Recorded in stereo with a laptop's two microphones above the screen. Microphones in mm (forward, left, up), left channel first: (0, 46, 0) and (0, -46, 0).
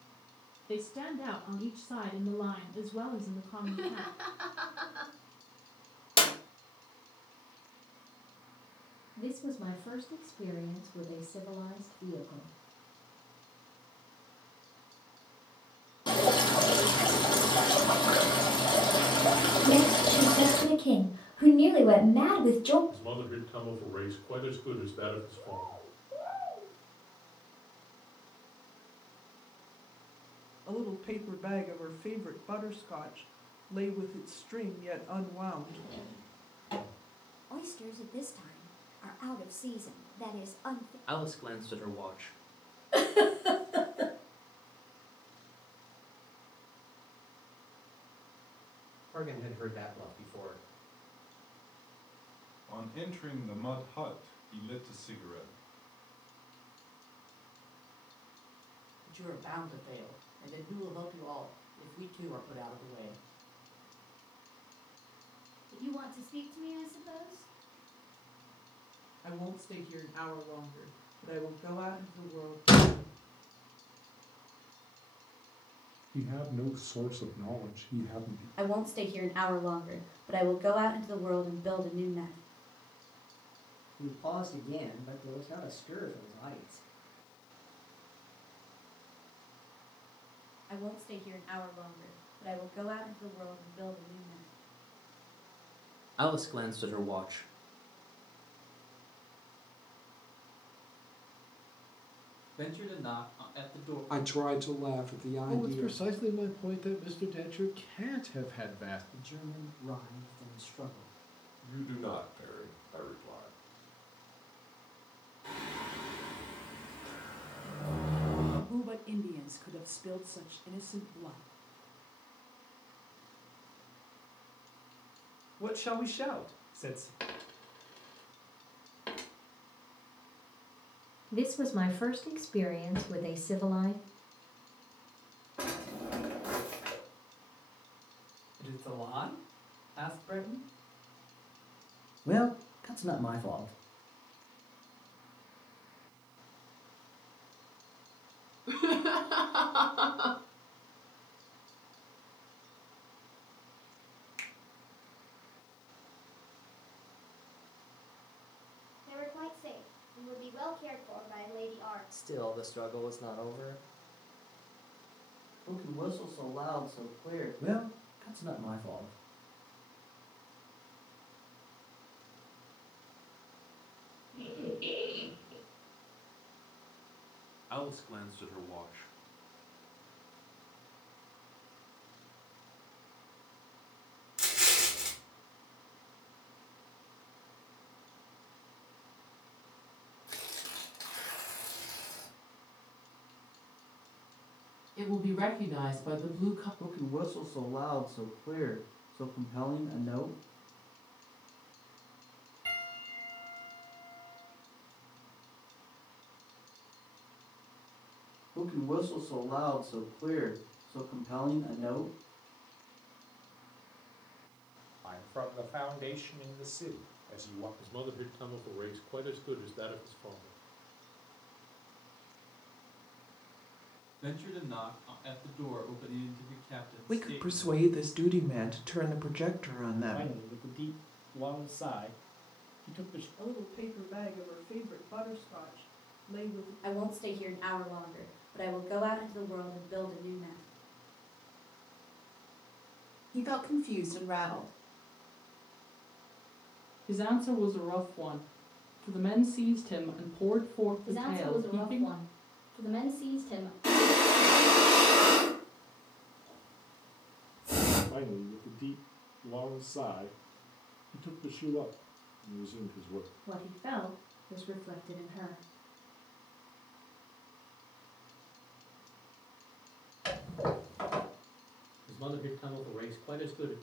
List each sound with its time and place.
0.7 s a woman speaking: 5° left (ahead or behind), 0.6 m
3.6 s laughter: 15° right (ahead or behind), 0.9 m
6.2 s a clap: 85° left, 0.5 m
9.2 s a woman speaking: 60° left (ahead or behind), 0.6 m
16.1 s dripping: 60° left (ahead or behind), 0.6 m
19.6 s a woman speaking: 65° left (ahead or behind), 1.2 m
22.9 s a man speaking: 40° left (ahead or behind), 1.4 m
25.4 s a bird: 15° left (ahead or behind), 1.8 m
30.7 s a woman speaking: 10° right (ahead or behind), 0.5 m
35.7 s a drawer: 70° left (ahead or behind), 1.1 m
37.5 s a woman speaking: 25° left (ahead or behind), 0.6 m
41.1 s a man speaking: 10° left (ahead or behind), 0.7 m
42.9 s a giggle: centre (ahead or behind), 1.6 m
49.1 s a man speaking: 20° left (ahead or behind), 1.7 m
52.7 s a man speaking: 5° left (ahead or behind), 1.0 m
59.1 s a woman speaking: 45° right (ahead or behind), 1.0 m
65.7 s a woman speaking: 15° right (ahead or behind), 0.8 m
69.2 s a woman speaking: 35° left (ahead or behind), 0.7 m
72.7 s a door slam: 75° left (ahead or behind), 0.9 m
76.1 s a man speaking: 35° right (ahead or behind), 0.6 m
78.6 s a woman speaking: 20° right (ahead or behind), 0.8 m
84.0 s a man speaking: 60° left (ahead or behind), 0.7 m
90.7 s a woman speaking: 5° left (ahead or behind), 1.2 m
96.2 s a man speaking: 50° right (ahead or behind), 0.5 m
102.6 s a man speaking: 40° left (ahead or behind), 1.1 m
104.1 s a woman speaking: centre (ahead or behind), 0.6 m
105.5 s a man speaking: 10° left (ahead or behind), 0.5 m
109.1 s a man speaking: 5° left (ahead or behind), 1.3 m
111.6 s a man speaking: 55° left (ahead or behind), 1.1 m
115.4 s singing: 15° left (ahead or behind), 1.9 m
118.7 s a woman speaking: 25° right (ahead or behind), 0.5 m
125.6 s a man speaking: 25° left (ahead or behind), 0.7 m
127.2 s a dropped coin: 15° left (ahead or behind), 0.7 m
131.3 s a woman speaking: 15° left (ahead or behind), 0.7 m
132.9 s a whoosh: 20° left (ahead or behind), 0.9 m
135.6 s a drawer: 15° right (ahead or behind), 0.8 m
138.6 s a man speaking: 15° left (ahead or behind), 1.8 m
142.2 s a man speaking: 25° left (ahead or behind), 0.6 m
148.7 s laughter: 50° right (ahead or behind), 0.7 m
154.4 s a finger snap: 35° right (ahead or behind), 0.6 m
159.1 s a woman speaking: 45° left (ahead or behind), 1.2 m
162.1 s a man speaking: 45° left (ahead or behind), 0.5 m
165.7 s a man speaking: 60° left (ahead or behind), 1.4 m
167.6 s a man speaking: 20° right (ahead or behind), 0.9 m
174.3 s a squeak: 35° left (ahead or behind), 1.7 m
177.7 s a man speaking: 15° left (ahead or behind), 0.8 m
184.4 s an explosion: 5° right (ahead or behind), 0.8 m
190.3 s tearing paper: 40° left (ahead or behind), 0.9 m
195.0 s a woman speaking: centre (ahead or behind), 1.1 m
196.8 s a man speaking: 35° left (ahead or behind), 0.5 m
202.7 s a piano: 45° right (ahead or behind), 1.5 m
208.6 s a man speaking: 25° left (ahead or behind), 1.8 m
215.0 s a man speaking: 30° right (ahead or behind), 0.8 m
217.8 s a man speaking: 60° right (ahead or behind), 0.6 m
224.2 s a man speaking: 5° left (ahead or behind), 1.8 m
227.1 s a woman speaking: 15° right (ahead or behind), 0.8 m
230.1 s a man speaking: 15° left (ahead or behind), 0.6 m
233.4 s a woman speaking: 30° left (ahead or behind), 1.1 m
236.8 s a woman speaking: 40° left (ahead or behind), 1.4 m
243.3 s a woman speaking: 30° left (ahead or behind), 0.8 m
247.1 s a woman speaking: 15° left (ahead or behind), 1.0 m
251.1 s a woman speaking: 20° left (ahead or behind), 1.8 m
253.8 s breathing: 25° left (ahead or behind), 1.8 m
258.1 s a man speaking: 65° left (ahead or behind), 1.1 m
263.5 s a woman speaking: 45° right (ahead or behind), 1.0 m
270.2 s a toilet flushing: 5° left (ahead or behind), 1.9 m
272.1 s a man speaking: 30° left (ahead or behind), 1.1 m